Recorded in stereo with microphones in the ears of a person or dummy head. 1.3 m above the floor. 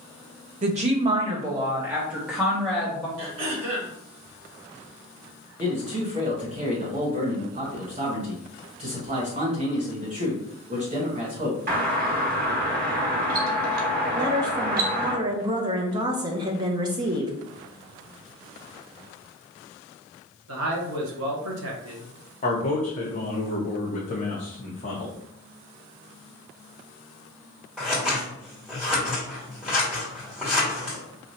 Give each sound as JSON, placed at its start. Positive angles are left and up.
{"t": 0.6, "sound": "a woman speaking", "side_deg": -40, "distance_m": 0.9}
{"t": 3.2, "sound": "throat clearing", "side_deg": -70, "distance_m": 1.7}
{"t": 5.6, "sound": "a man speaking", "side_deg": -30, "distance_m": 1.2}
{"t": 11.7, "sound": "a doorbell", "side_deg": -45, "distance_m": 1.2}
{"t": 14.2, "sound": "a woman speaking", "side_deg": -20, "distance_m": 0.7}
{"t": 20.5, "sound": "a man speaking", "side_deg": -75, "distance_m": 1.2}
{"t": 22.4, "sound": "a man speaking", "side_deg": 35, "distance_m": 0.9}
{"t": 27.8, "sound": "scissors", "side_deg": -5, "distance_m": 1.9}